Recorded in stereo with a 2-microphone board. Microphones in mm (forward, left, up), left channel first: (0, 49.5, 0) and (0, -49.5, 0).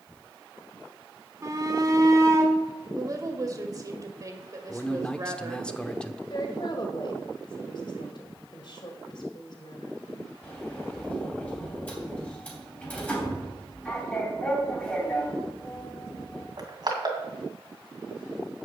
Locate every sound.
1.4 s a shout: 35° right (ahead or behind), 1.1 m; by 2.6 s 30° right (ahead or behind), 1.7 m
3.0 s a woman speaking: 35° right (ahead or behind), 1.7 m
4.7 s a man speaking: 10° left (ahead or behind), 0.8 m
6.3 s a woman speaking: 55° left (ahead or behind), 1.8 m
10.4 s a sliding door: 15° left (ahead or behind), 3.5 m
16.6 s crushing: 45° right (ahead or behind), 2 m